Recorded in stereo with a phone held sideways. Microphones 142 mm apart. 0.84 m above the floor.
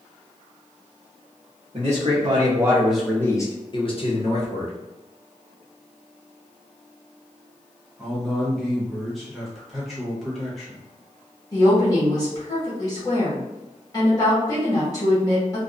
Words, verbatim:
When this great body of water was released, it was to the northward. All non-game birds have perpetual protection. The opening was perfectly square and about big enough to admit a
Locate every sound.
1.7 s a man speaking: 50° right (ahead or behind), 0.8 m; by 4.7 s 60° left (ahead or behind), 1.1 m
8.0 s a man speaking: centre (ahead or behind), 1.1 m
11.5 s a woman speaking: 25° left (ahead or behind), 1.4 m